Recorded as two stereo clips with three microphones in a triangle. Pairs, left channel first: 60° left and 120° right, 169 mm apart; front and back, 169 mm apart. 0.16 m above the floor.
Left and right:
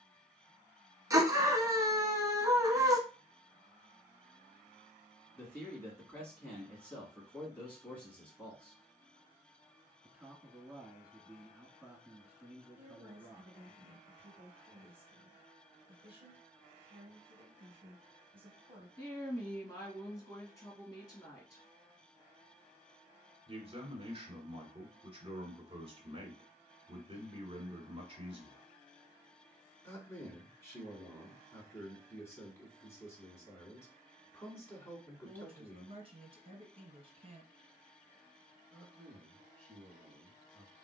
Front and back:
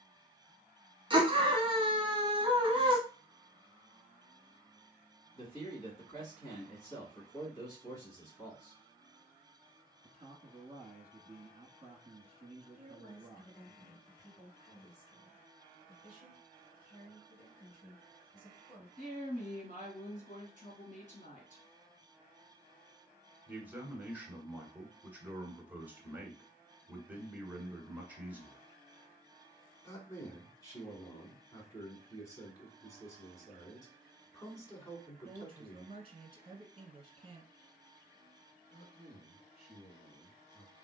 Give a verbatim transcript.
The theory that the crest can itself record those forces is false. The top of a rise would be an outcropping of strangely colored rock. Ended up at the Papal Holy School. The bishop carried through their country as a court. Dear me, my wound's going to trouble me tonight. The examination of Michael, which Durham proposed to make, would then be rendered much easier. That man, she went on, after the assent of his listening silence, promised to help and protect me. Were marching into every English camp. That man, she went on, after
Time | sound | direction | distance
1.1 | a scream | 170° right | 1.1 m
5.3 | a man speaking | 5° right | 1.3 m
10.0 | a man speaking | 170° left | 1.3 m
12.8 | a woman speaking | 45° right | 2.5 m
19.0 | a woman speaking | straight ahead | 2 m
23.5 | a man speaking | 110° right | 1.3 m
29.8 | a man speaking | 20° left | 1.4 m
35.2 | a woman speaking | 145° right | 1.5 m
38.7 | a man speaking | 15° right | 1.9 m